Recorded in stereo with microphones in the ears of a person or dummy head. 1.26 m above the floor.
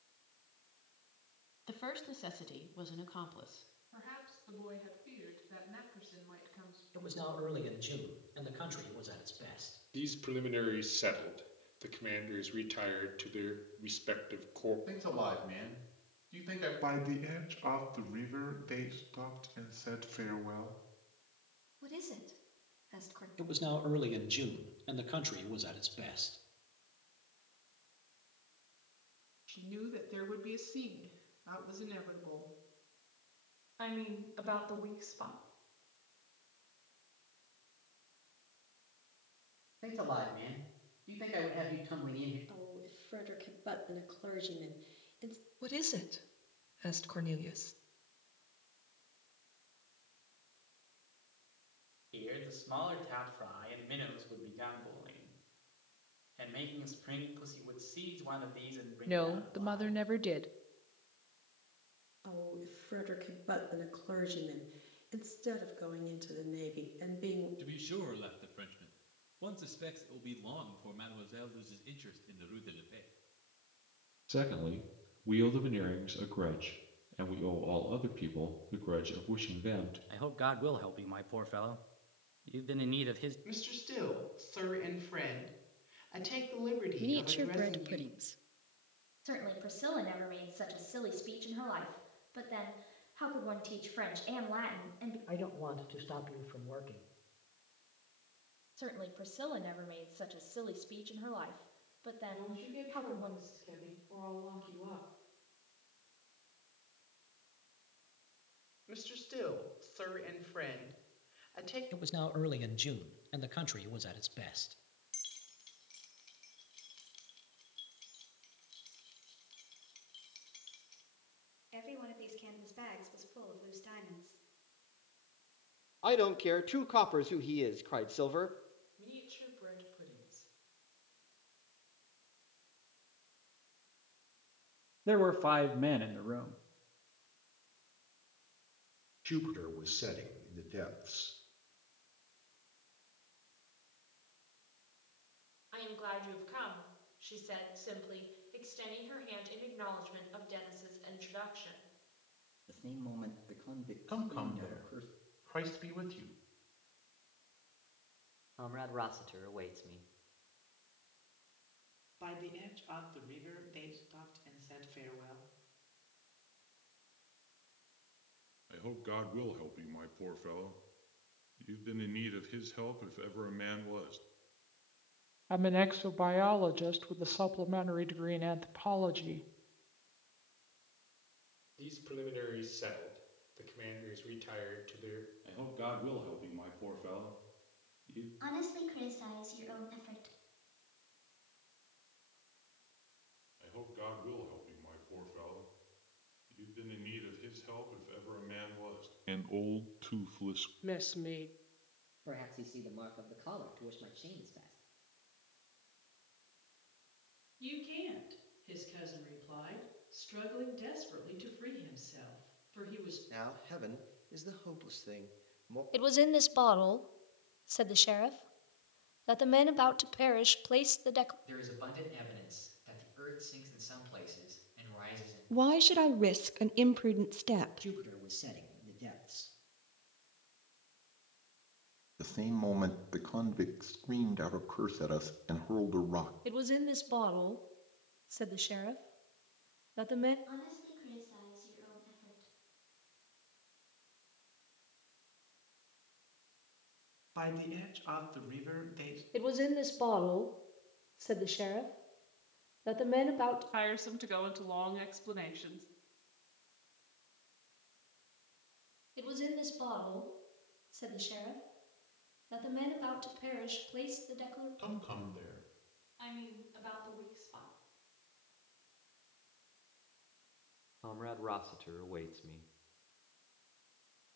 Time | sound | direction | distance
1.7 | a woman speaking | 20° left (ahead or behind) | 1.6 m
3.9 | a woman speaking | 70° right (ahead or behind) | 9 m
6.9 | a man speaking | 60° right (ahead or behind) | 4 m
9.9 | a man speaking | 30° right (ahead or behind) | 1.8 m
14.9 | a man speaking | 70° right (ahead or behind) | 5.5 m
16.8 | a man speaking | 50° right (ahead or behind) | 2.5 m
21.8 | a woman speaking | 50° right (ahead or behind) | 3 m
23.4 | a man speaking | 25° right (ahead or behind) | 1.7 m
29.5 | a woman speaking | 85° right | 3 m
33.8 | a woman speaking | 55° right (ahead or behind) | 4 m
39.8 | a man speaking | 55° right (ahead or behind) | 3 m
42.5 | a woman speaking | 25° right (ahead or behind) | 2 m
45.6 | a woman speaking | 10° left (ahead or behind) | 1.1 m
52.1 | a man speaking | 65° right (ahead or behind) | 3.5 m
59.1 | a woman speaking | 10° right (ahead or behind) | 0.6 m
62.2 | a woman speaking | 55° right (ahead or behind) | 2.5 m
67.6 | a man speaking | 55° right (ahead or behind) | 1.2 m
74.3 | a man speaking | 40° right (ahead or behind) | 1.1 m
80.1 | a man speaking | 65° right (ahead or behind) | 0.6 m
83.5 | a woman speaking | 5° right (ahead or behind) | 4.5 m
87.0 | a woman speaking | 40° right (ahead or behind) | 0.5 m
89.2 | a woman speaking | 45° right (ahead or behind) | 3 m
95.3 | a man speaking | 10° left (ahead or behind) | 1.4 m
98.8 | a woman speaking | 30° right (ahead or behind) | 1.7 m
102.3 | a woman speaking | 25° right (ahead or behind) | 4.5 m
108.9 | a woman speaking | centre (ahead or behind) | 2.5 m
111.9 | a man speaking | 45° left (ahead or behind) | 0.7 m
115.1 | keys jangling | centre (ahead or behind) | 2.5 m
121.7 | a woman speaking | 50° right (ahead or behind) | 3.5 m
126.0 | a man speaking | 25° left (ahead or behind) | 0.7 m
129.0 | a woman speaking | 80° right | 5 m
135.1 | a man speaking | 15° right (ahead or behind) | 0.7 m
139.2 | a man speaking | 15° right (ahead or behind) | 1.9 m
145.7 | a woman speaking | 75° right (ahead or behind) | 5 m
152.7 | a man speaking | 35° right (ahead or behind) | 2.0 m
154.1 | a man speaking | centre (ahead or behind) | 2.0 m
158.6 | a man speaking | 10° right (ahead or behind) | 1.6 m
162.2 | a man speaking | 35° right (ahead or behind) | 4 m
168.7 | a man speaking | 55° right (ahead or behind) | 0.9 m
175.5 | a woman speaking | 10° right (ahead or behind) | 0.7 m
181.8 | a man speaking | 15° right (ahead or behind) | 3 m
185.4 | a man speaking | 35° right (ahead or behind) | 1.9 m
188.4 | a woman speaking | 65° right (ahead or behind) | 6.5 m
193.6 | a man speaking | 50° right (ahead or behind) | 4 m
199.3 | a man speaking | 40° right (ahead or behind) | 0.6 m
200.8 | a woman speaking | 5° left (ahead or behind) | 0.7 m
202.2 | a man speaking | 30° right (ahead or behind) | 1.5 m
207.6 | a woman speaking | 55° right (ahead or behind) | 9.5 m
213.3 | a man speaking | 50° right (ahead or behind) | 1.4 m
215.9 | a woman speaking | 75° left (ahead or behind) | 0.6 m
221.4 | a man speaking | 85° right | 6 m
225.5 | a woman speaking | 40° right (ahead or behind) | 0.5 m
227.8 | a man speaking | 65° right (ahead or behind) | 1.8 m
232.2 | a man speaking | 15° right (ahead or behind) | 1.0 m
236.4 | a woman speaking | 50° right (ahead or behind) | 0.8 m
240.5 | a woman speaking | 90° right | 6.5 m
247.3 | a man speaking | 80° right | 3 m
249.3 | a woman speaking | 5° left (ahead or behind) | 1.0 m
253.7 | a woman speaking | 50° right (ahead or behind) | 1.2 m
259.2 | a woman speaking | 65° right (ahead or behind) | 3.5 m
264.8 | a man speaking | 30° right (ahead or behind) | 4.5 m
266.2 | a woman speaking | 30° right (ahead or behind) | 10 m
271.0 | a man speaking | 5° left (ahead or behind) | 1.0 m